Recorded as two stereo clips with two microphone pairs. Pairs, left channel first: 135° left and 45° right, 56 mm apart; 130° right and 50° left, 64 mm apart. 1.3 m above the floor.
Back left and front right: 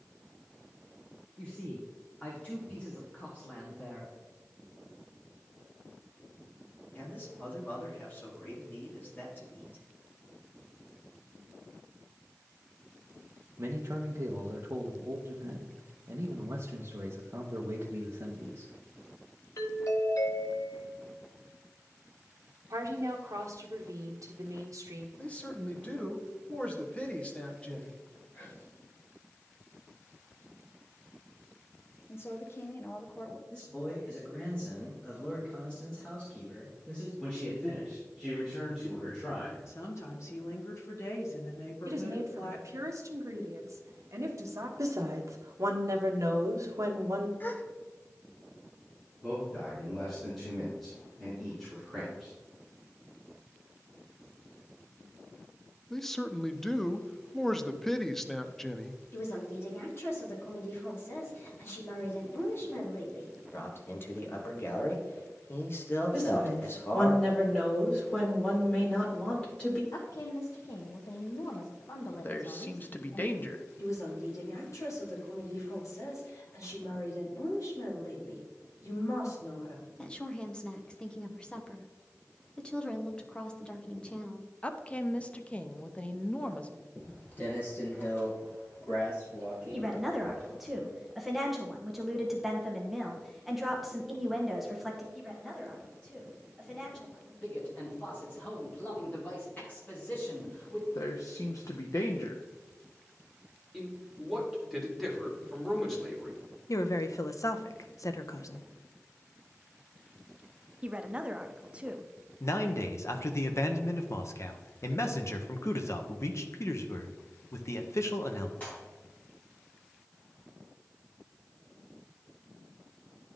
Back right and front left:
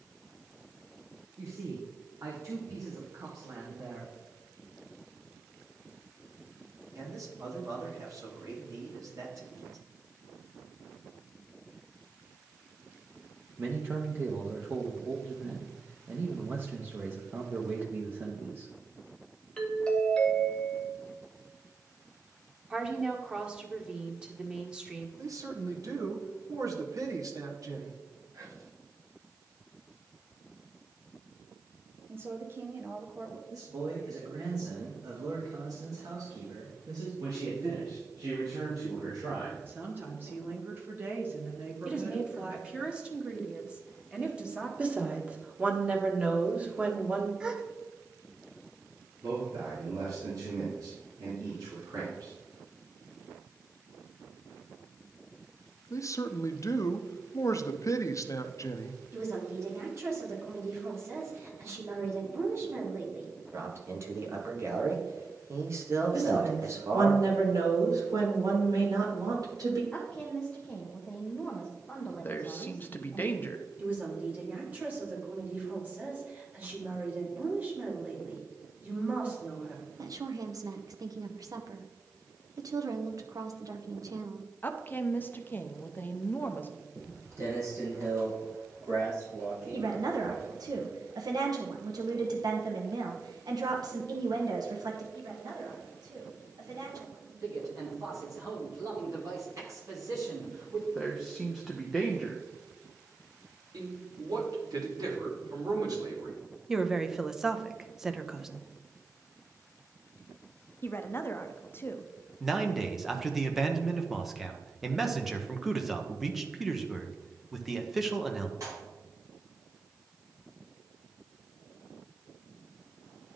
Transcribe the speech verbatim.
You see, I've two pieces of cup's land there. Can this mother mother have so great a need as that to eat? Many charming tales are told of old Japan, and even Western stories have found their way to these assemblies. Party now crossed a ravine to the main stream. They certainly do. More's the pity, snapped Jenny. And so the king and all the court were... This boy is a grandson of Lord Constance's housekeeper. Is it? When she had finished, she returned to her tribe. Sometimes he lingered for days in the neighborhood. It is made from the purest ingredients, and if desired... Besides, one never knows when one... Both died in less than two minutes, and each with cramps. They certainly do. More's the pity, snapped Jenny. She was a leading actress of the Comédie Française, and she married an Englishman lately. Dropped into the upper gallery. He still felt as far. One never knows when one may not want to be. Up came Mister King with an enormous bundle in his arms. There seems to be danger. She was a leading actress of the Comédie Française, and she married an Englishman lately. You must know her. That shoreham smack's thinking of her supper. The children looked across the darkening channel. Up came Mister King with an enormous... Denniston Hill, grass walking. He read another article, too, a financial one, which alluded to Bentham and Mill, and dropped some innuendos reflecting... He read another article, too, a financial one. Bigot and Fawcett's home plumbing device exposition with... There seems to be danger. In what did it differ from Roman slavery? You were very philosophic, said her cousin. He read another article, too. Nine days after the abandonment of Moscow, a messenger from Kutuzov reached Petersburg with the official announcement.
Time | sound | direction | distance
1.4 | a man speaking | 75° left | 1.2 m
7.0 | a man speaking | 80° left | 2.5 m
13.6 | a man speaking | 5° right | 0.8 m
19.6 | a doorbell | 150° left | 1.1 m
22.7 | a woman speaking | 30° right | 1.3 m
25.2 | a man speaking | 70° left | 1.1 m
28.3 | whispering | 80° left | 1.7 m
32.1 | a woman speaking | 100° left | 0.8 m
33.5 | a man speaking | 65° left | 1.7 m
37.2 | a man speaking | 65° left | 3.5 m
39.7 | a woman speaking | 105° left | 1.6 m
41.9 | a woman speaking | 30° right | 1.0 m
44.8 | a woman speaking | 25° right | 1.2 m
47.4 | a gasp | 115° left | 0.7 m
49.2 | a man speaking | 50° left | 3 m
55.9 | a man speaking | 145° right | 0.6 m
59.1 | a woman speaking | 95° left | 2 m
63.5 | a man speaking | 90° left | 1.4 m
66.1 | a woman speaking | 70° left | 3.5 m
69.9 | a woman speaking | 150° left | 0.9 m
72.2 | a man speaking | straight behind | 0.7 m
73.8 | a woman speaking | 110° left | 2.5 m
80.0 | a woman speaking | 65° left | 0.8 m
84.6 | a woman speaking | 175° right | 0.6 m
87.0 | footsteps | 85° left | 2 m
89.7 | a woman speaking | 45° left | 0.9 m
95.2 | a woman speaking | 60° left | 2.5 m
97.4 | a man speaking | 80° left | 2.5 m
101.0 | a man speaking | 135° left | 0.7 m
103.7 | a man speaking | 50° left | 2 m
106.7 | a woman speaking | 130° left | 0.6 m
110.8 | a woman speaking | 110° right | 0.6 m
112.4 | a man speaking | 135° left | 0.8 m
118.6 | a pop | 80° left | 3 m